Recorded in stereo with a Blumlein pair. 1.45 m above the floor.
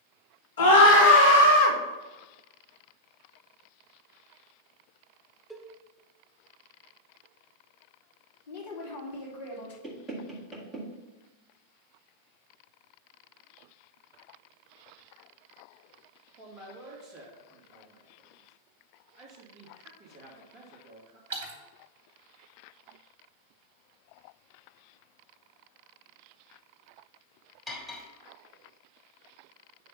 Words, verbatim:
Neither would home be agreeable to me. On my word, sir, I should be happy to have the pleasure of your company.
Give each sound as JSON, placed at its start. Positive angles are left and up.
{"t": 0.6, "sound": "a scream", "azimuth_deg": 70, "distance_m": 3.0}
{"t": 5.5, "sound": "a cowbell", "azimuth_deg": 0, "distance_m": 0.9}
{"t": 8.5, "sound": "a woman speaking", "azimuth_deg": 60, "distance_m": 2.5}
{"t": 9.8, "sound": "knocking", "azimuth_deg": -15, "distance_m": 2.0}
{"t": 16.4, "sound": "a man speaking", "azimuth_deg": -35, "distance_m": 2.5}
{"t": 21.3, "sound": "a splash", "azimuth_deg": -45, "distance_m": 3.0}
{"t": 27.7, "sound": "cutlery clinking", "azimuth_deg": 5, "distance_m": 2.5}